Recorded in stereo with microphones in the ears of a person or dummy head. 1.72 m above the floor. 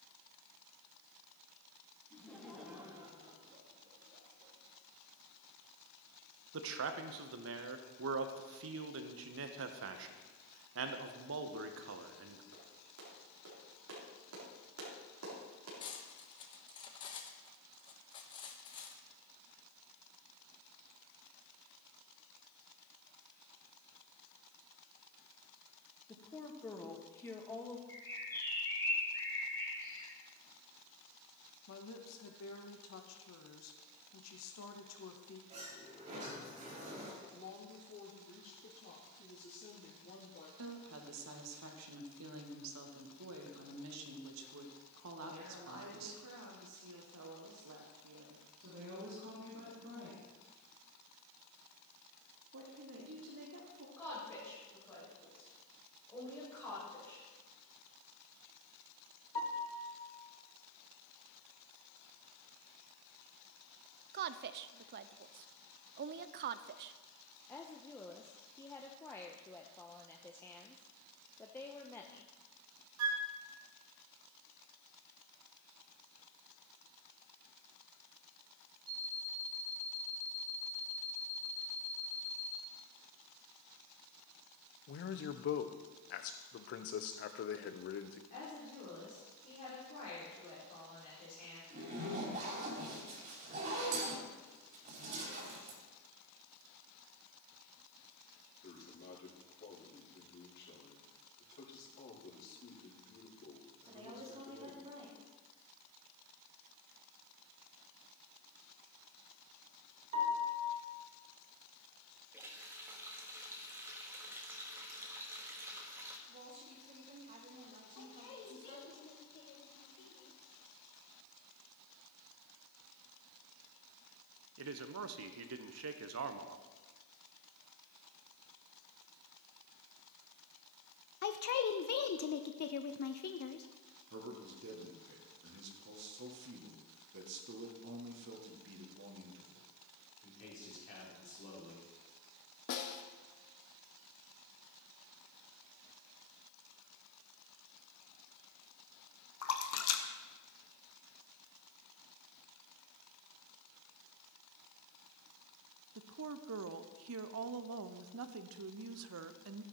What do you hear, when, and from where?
2.1 s laughter: 20° left (ahead or behind), 2.5 m; by 4.5 s 40° right (ahead or behind), 3.5 m
6.5 s a man speaking: 70° right (ahead or behind), 1.2 m
12.5 s a clap: 65° right (ahead or behind), 4 m
15.8 s cutlery clinking: 25° left (ahead or behind), 1.0 m
26.1 s a woman speaking: 10° left (ahead or behind), 2 m
27.9 s a bird: 20° left (ahead or behind), 7 m
31.7 s a woman speaking: 75° left (ahead or behind), 1.6 m
35.5 s a sliding door: 25° right (ahead or behind), 4.5 m
37.2 s a woman speaking: 55° left (ahead or behind), 2.5 m
40.6 s a woman speaking: 85° right, 2 m
45.3 s a woman speaking: 75° right (ahead or behind), 1.6 m
48.6 s a woman speaking: 50° right (ahead or behind), 4 m
52.5 s a woman speaking: 75° right (ahead or behind), 2 m
54.0 s a woman speaking: 20° left (ahead or behind), 7.5 m
59.4 s a piano: 25° left (ahead or behind), 3 m
64.1 s a woman speaking: 55° right (ahead or behind), 0.6 m
67.5 s a woman speaking: 10° left (ahead or behind), 1.0 m
73.0 s a flute: 75° right (ahead or behind), 1.9 m
78.9 s an alarm clock: 15° right (ahead or behind), 3 m
84.9 s a man speaking: 45° left (ahead or behind), 0.6 m
88.3 s a woman speaking: 50° left (ahead or behind), 4.5 m
91.7 s a zipper: 55° right (ahead or behind), 3 m
98.6 s a man speaking: 50° left (ahead or behind), 4.5 m
103.8 s a woman speaking: 20° right (ahead or behind), 3.5 m
110.1 s a piano: 25° right (ahead or behind), 2.5 m
112.3 s a running tap: 15° right (ahead or behind), 1.4 m
116.3 s a woman speaking: 30° right (ahead or behind), 2 m
118.0 s a man speaking: 70° left (ahead or behind), 4.5 m
124.6 s a man speaking: 70° right (ahead or behind), 0.9 m
131.2 s a man speaking: 55° left (ahead or behind), 0.6 m
134.1 s a man speaking: 70° right (ahead or behind), 1.8 m
140.2 s a man speaking: 50° left (ahead or behind), 4 m
142.7 s a snare drum: 50° left (ahead or behind), 1.5 m
149.4 s a splash: 85° left, 1.3 m
155.9 s a woman speaking: 80° right, 0.8 m